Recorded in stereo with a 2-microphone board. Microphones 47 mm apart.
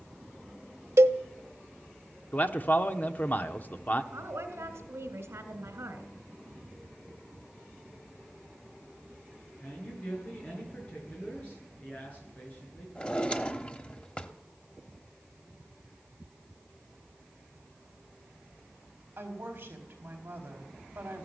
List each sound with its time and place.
1.0 s a cowbell: 80° right, 0.8 m
2.3 s a man speaking: 40° left (ahead or behind), 1.1 m
4.1 s a woman speaking: 75° right (ahead or behind), 2.5 m
9.6 s a man speaking: 35° left (ahead or behind), 9 m
12.9 s a drawer: 25° left (ahead or behind), 1.0 m
19.2 s a woman speaking: 45° right (ahead or behind), 4.5 m